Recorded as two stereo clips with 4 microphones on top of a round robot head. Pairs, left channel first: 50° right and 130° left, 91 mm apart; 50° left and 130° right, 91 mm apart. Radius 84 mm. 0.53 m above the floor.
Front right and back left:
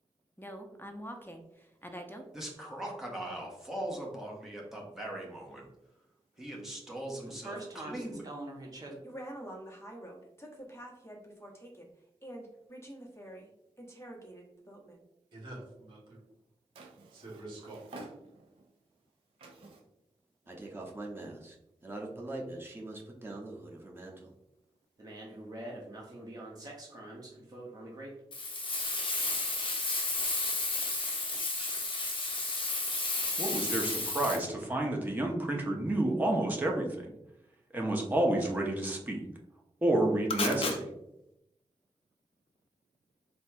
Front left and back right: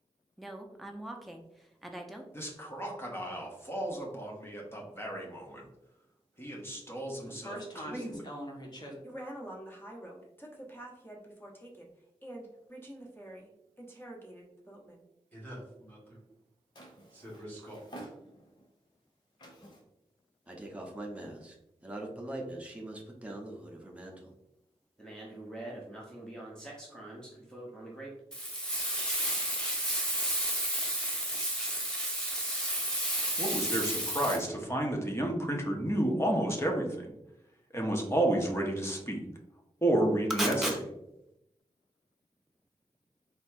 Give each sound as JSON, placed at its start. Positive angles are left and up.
{"t": 0.4, "sound": "a woman speaking", "azimuth_deg": -35, "distance_m": 0.7}
{"t": 2.3, "sound": "a man speaking", "azimuth_deg": 50, "distance_m": 1.1}
{"t": 7.2, "sound": "a woman speaking", "azimuth_deg": 85, "distance_m": 1.2}
{"t": 9.0, "sound": "a woman speaking", "azimuth_deg": -5, "distance_m": 1.1}
{"t": 15.3, "sound": "a man speaking", "azimuth_deg": 120, "distance_m": 2.0}
{"t": 16.8, "sound": "a drawer", "azimuth_deg": 100, "distance_m": 0.6}
{"t": 20.5, "sound": "a man speaking", "azimuth_deg": 170, "distance_m": 0.9}
{"t": 25.0, "sound": "a man speaking", "azimuth_deg": 130, "distance_m": 1.0}
{"t": 28.3, "sound": "frying", "azimuth_deg": -30, "distance_m": 1.0}
{"t": 33.4, "sound": "a man speaking", "azimuth_deg": 75, "distance_m": 0.9}
{"t": 40.3, "sound": "tape being pulled", "azimuth_deg": -40, "distance_m": 0.7}